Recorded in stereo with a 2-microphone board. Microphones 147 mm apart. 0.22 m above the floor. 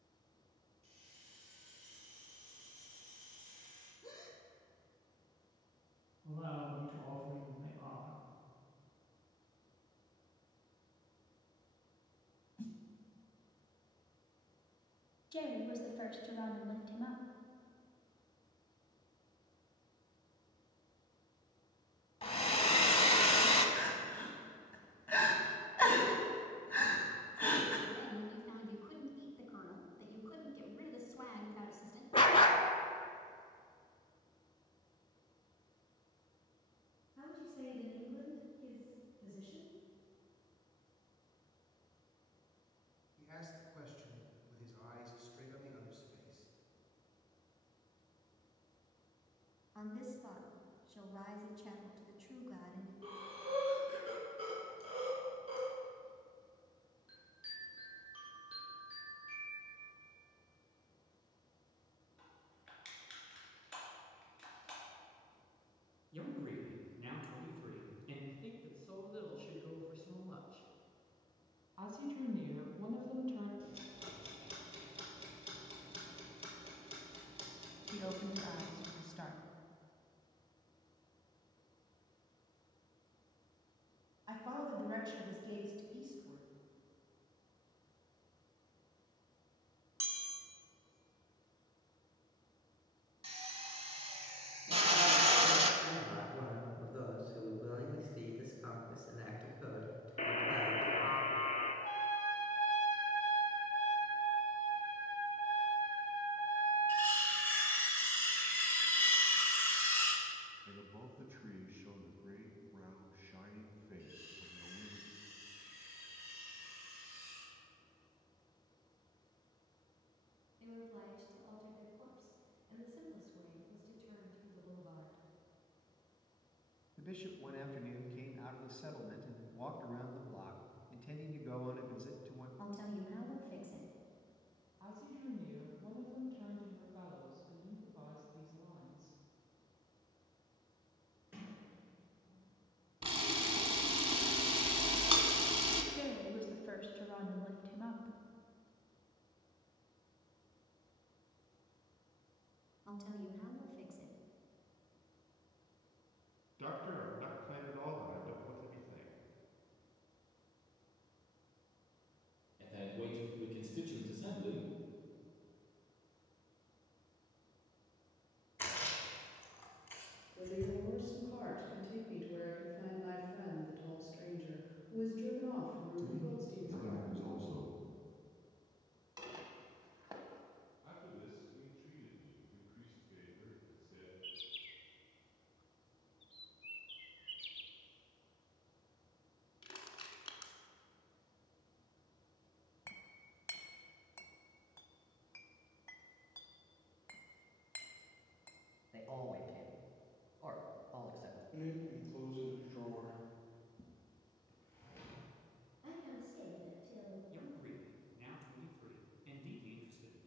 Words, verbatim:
Allow me to offer you my arm. Jerry was the first to run and lift him up. Then you found you couldn't eat the kernel, that you couldn't get rid of the swag without assistance. How would you say it in England, his position? He asked the question with his eyes straight on the other's face. On this spot shall rise a chapel to the true God and... Young Greeley, now twenty-three, and think that so little should go for so much. As he drew near, one of them turned. He opened his eyes with a start. I followed the direction of his gaze to eastward. Camera, one of those who would willingly see this Congress enact a code to compel different. And above the tree shone the great, round, shining face of Noe. They were obliged to alter their course, and the simplest way was to turn through the boulevard. The bishop one afternoon came out of the settlement and walked around the block, intending to go on a visit to one... I'll tell you how we'll fix it. As he drew near, one of them turned to her fellows and improvised these lines. Jerry was the first to run and lift him up. I'll tell you how we'll fix it. Doctor, I'm not kind at all and I don't want anything. And I'm going to the Constituent Assembly. Whether your horse and cart can take me to where I can find thy friend, the tall stranger, who was driven off from Reuben Goldstein's farm. That happens also. After this, he entreated me with increased favor and said, They all went camping. Or, all except... Open and closing the drawer. I have a statement to... Young Greeley, now twenty-three, and deeply interested in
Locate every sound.
0.8 s keys jangling: 45° right (ahead or behind), 3.5 m; by 3.9 s 65° right (ahead or behind), 2 m
4.0 s a gasp: 25° left (ahead or behind), 1.2 m
6.2 s a woman speaking: 40° right (ahead or behind), 2.0 m
12.6 s a snare drum: 15° left (ahead or behind), 1.0 m
15.3 s a woman speaking: 35° left (ahead or behind), 1.2 m
22.2 s a hair dryer: 45° left (ahead or behind), 0.7 m
23.8 s crying: 15° left (ahead or behind), 1.2 m
27.9 s a woman speaking: 20° left (ahead or behind), 1.5 m
32.1 s a dog barking: 40° left (ahead or behind), 0.7 m
37.2 s a woman speaking: 5° left (ahead or behind), 3 m
43.2 s a man speaking: 5° right (ahead or behind), 2.5 m
49.8 s a woman speaking: centre (ahead or behind), 1.6 m
53.0 s breathing: 40° right (ahead or behind), 2.5 m
57.1 s a chime: 10° right (ahead or behind), 2.5 m
62.2 s crushing: 5° left (ahead or behind), 3.5 m
66.1 s a man speaking: 40° right (ahead or behind), 2 m
68.3 s a woman speaking: 10° left (ahead or behind), 1.9 m
71.8 s a woman speaking: 35° right (ahead or behind), 1.5 m
73.6 s ticking: 40° right (ahead or behind), 1.5 m
77.9 s a woman speaking: 5° left (ahead or behind), 1.1 m
84.3 s a woman speaking: 30° right (ahead or behind), 1.6 m
90.0 s a chime: 15° right (ahead or behind), 1.2 m
93.2 s a drill: 40° right (ahead or behind), 0.7 m
95.8 s a man speaking: 10° right (ahead or behind), 2.5 m
100.2 s a buzzer: 55° left (ahead or behind), 0.7 m
101.8 s a trumpet: 60° left (ahead or behind), 1.5 m
106.9 s cutlery clinking: 15° left (ahead or behind), 1.3 m
110.7 s a man speaking: 15° right (ahead or behind), 1.0 m
114.0 s cutlery clinking: 10° right (ahead or behind), 3 m
120.6 s a woman speaking: 45° right (ahead or behind), 2 m
127.0 s a man speaking: 10° left (ahead or behind), 1.0 m
132.6 s a woman speaking: 15° left (ahead or behind), 1.5 m
134.8 s a woman speaking: 30° right (ahead or behind), 1.4 m
141.3 s a sliding door: 15° right (ahead or behind), 3 m
143.0 s a camera shutter: 40° right (ahead or behind), 0.7 m
145.9 s a woman speaking: 10° left (ahead or behind), 1.2 m
152.8 s a woman speaking: centre (ahead or behind), 1.7 m
156.6 s a man speaking: 55° right (ahead or behind), 1.6 m
162.6 s a man speaking: 60° right (ahead or behind), 3 m
168.6 s a splash: 15° left (ahead or behind), 1.3 m
170.4 s a woman speaking: 20° left (ahead or behind), 3.5 m
176.0 s a man speaking: 45° right (ahead or behind), 2 m
179.2 s dishes clattering: 25° right (ahead or behind), 1.0 m
180.8 s a man speaking: 30° right (ahead or behind), 1.8 m
184.2 s a bird: 45° left (ahead or behind), 0.6 m
189.6 s crushing: 35° left (ahead or behind), 0.8 m
192.9 s a clink: 15° left (ahead or behind), 0.5 m
197.1 s a clink: 10° left (ahead or behind), 0.7 m
198.9 s a man speaking: 15° right (ahead or behind), 1.4 m
201.5 s a drawer: 15° left (ahead or behind), 1.5 m
205.8 s a woman speaking: 45° right (ahead or behind), 1.7 m
207.3 s a man speaking: 50° right (ahead or behind), 1.9 m